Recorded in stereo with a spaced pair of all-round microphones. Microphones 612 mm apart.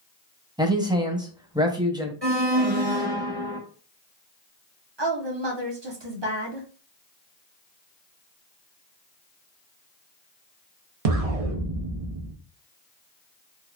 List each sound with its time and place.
0.6 s a man speaking: 5° right (ahead or behind), 0.8 m
2.2 s an alarm: 40° right (ahead or behind), 2 m
5.0 s a woman speaking: 45° right (ahead or behind), 1.1 m
11.1 s an explosion: 70° right (ahead or behind), 0.8 m